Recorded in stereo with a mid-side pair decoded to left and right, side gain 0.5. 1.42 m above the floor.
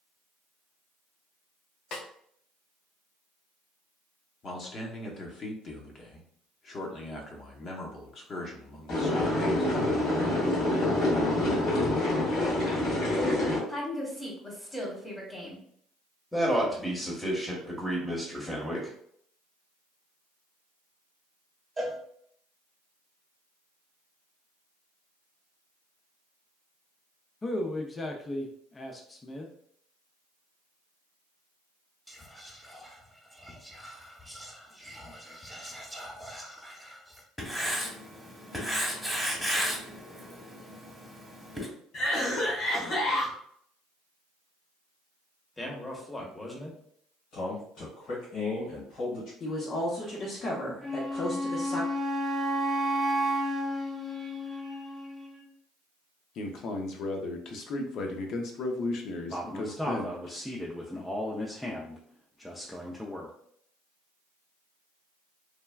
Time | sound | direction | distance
1.9 | a snare drum | 65° left | 0.7 m
4.4 | a man speaking | 45° left | 0.9 m
8.9 | boiling | 70° left | 1.6 m
13.7 | a woman speaking | 15° left | 1.1 m
16.3 | a man speaking | 5° left | 1.1 m
21.8 | a cowbell | 20° right | 1.2 m
27.4 | a man speaking | 25° left | 0.5 m
32.1 | whispering | straight ahead | 0.9 m
37.4 | writing | 10° left | 1.2 m
41.9 | a cough | 60° left | 1.5 m
45.6 | a man speaking | 15° left | 1.0 m
47.3 | a man speaking | 70° left | 1.5 m
49.4 | a woman speaking | 45° left | 0.8 m
50.8 | a flute | 25° right | 1.1 m
56.4 | a man speaking | 65° left | 0.6 m
59.3 | a man speaking | 10° left | 0.5 m